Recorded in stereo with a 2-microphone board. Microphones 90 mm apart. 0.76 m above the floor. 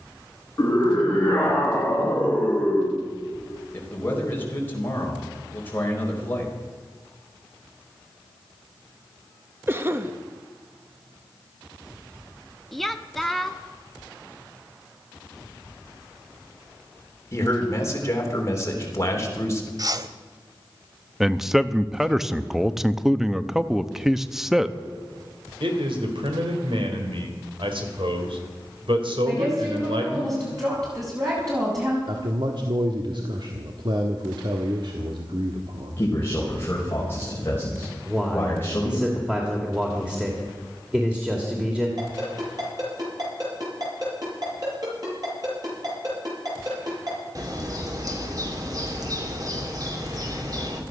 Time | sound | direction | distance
0.6 | a scream | 20° left (ahead or behind) | 6 m
3.7 | a man speaking | 25° left (ahead or behind) | 4.5 m
9.7 | a cough | 25° right (ahead or behind) | 1.0 m
12.7 | a woman speaking | centre (ahead or behind) | 1.1 m
17.3 | a man speaking | 35° left (ahead or behind) | 3 m
19.8 | a whoosh | 45° right (ahead or behind) | 0.7 m
21.2 | a man speaking | 5° right (ahead or behind) | 0.7 m
25.6 | a man speaking | 75° right (ahead or behind) | 3 m
29.3 | a woman speaking | 40° right (ahead or behind) | 5.5 m
32.1 | a man speaking | 60° right (ahead or behind) | 1.4 m
36.0 | a man speaking | 25° left (ahead or behind) | 4 m
38.1 | a man speaking | 10° right (ahead or behind) | 2 m
42.0 | a ringtone | 50° right (ahead or behind) | 8.5 m
47.4 | a bird | 45° right (ahead or behind) | 2.5 m